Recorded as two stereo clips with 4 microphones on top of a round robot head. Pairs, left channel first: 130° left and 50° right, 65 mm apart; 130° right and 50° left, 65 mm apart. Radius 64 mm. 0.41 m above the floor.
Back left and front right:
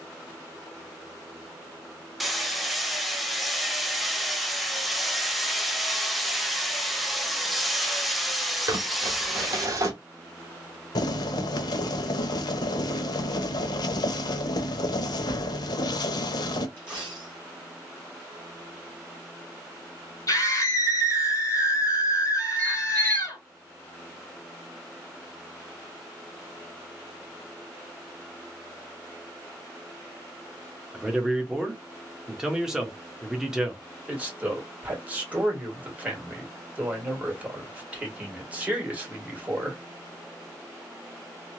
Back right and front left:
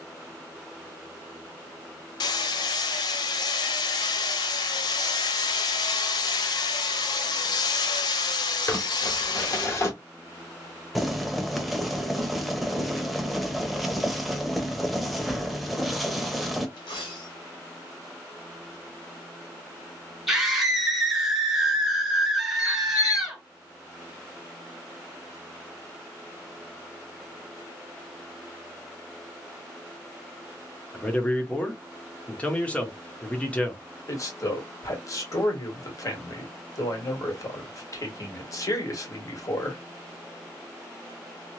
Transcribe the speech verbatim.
I read every report, and tell me yourself, every detail. It's the pet story of the family, though I never thought of taking it seriously before.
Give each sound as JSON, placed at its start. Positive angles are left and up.
{"t": 2.2, "sound": "hammering", "azimuth_deg": -140, "distance_m": 0.6}
{"t": 8.7, "sound": "crumpling", "azimuth_deg": -85, "distance_m": 1.5}
{"t": 10.9, "sound": "boiling", "azimuth_deg": 140, "distance_m": 0.7}
{"t": 16.8, "sound": "a dropped coin", "azimuth_deg": -125, "distance_m": 1.5}
{"t": 20.3, "sound": "a scream", "azimuth_deg": 140, "distance_m": 2.0}
{"t": 22.6, "sound": "a squeak", "azimuth_deg": -160, "distance_m": 0.5}
{"t": 30.9, "sound": "a man speaking", "azimuth_deg": -115, "distance_m": 0.8}
{"t": 34.1, "sound": "a man speaking", "azimuth_deg": -115, "distance_m": 1.7}